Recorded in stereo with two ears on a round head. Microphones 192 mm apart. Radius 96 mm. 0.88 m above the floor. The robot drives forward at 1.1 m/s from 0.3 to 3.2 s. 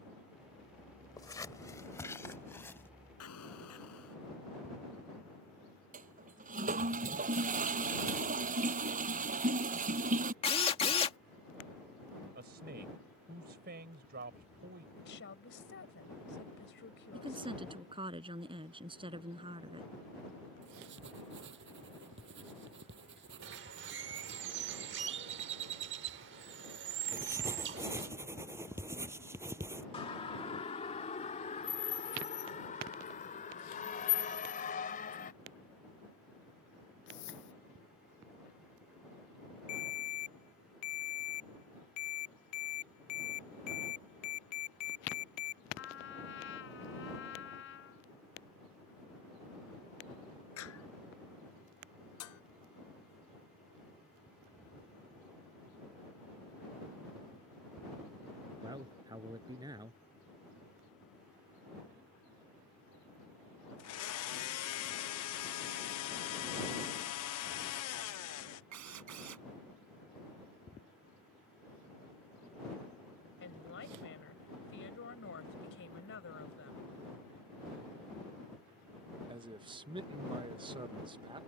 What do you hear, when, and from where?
1.2 s scissors: 15° left (ahead or behind); by 2.9 s 10° left (ahead or behind)
3.2 s an explosion: 75° left (ahead or behind)
5.9 s a toilet flushing: 35° right (ahead or behind)
10.4 s a drill: 25° left (ahead or behind)
12.3 s a man speaking: 45° right (ahead or behind)
15.0 s a woman speaking: 55° left (ahead or behind)
17.1 s a woman speaking: 25° right (ahead or behind)
20.6 s writing: 55° right (ahead or behind)
23.4 s a bird: 50° right (ahead or behind)
27.1 s writing: 10° right (ahead or behind)
29.9 s a siren: 25° left (ahead or behind); by 35.3 s 35° left (ahead or behind)
37.1 s a whoosh: 55° left (ahead or behind)
39.7 s a ringtone: 85° left
45.8 s a trumpet: 60° left (ahead or behind)
50.6 s a clap: 65° left (ahead or behind)
52.2 s dishes clattering: 70° left (ahead or behind)
58.6 s a man speaking: 15° right (ahead or behind)
63.8 s a blender: 75° left (ahead or behind)
68.7 s a drill: 85° right
73.4 s a woman speaking: 55° left (ahead or behind)
79.3 s a man speaking: 20° right (ahead or behind)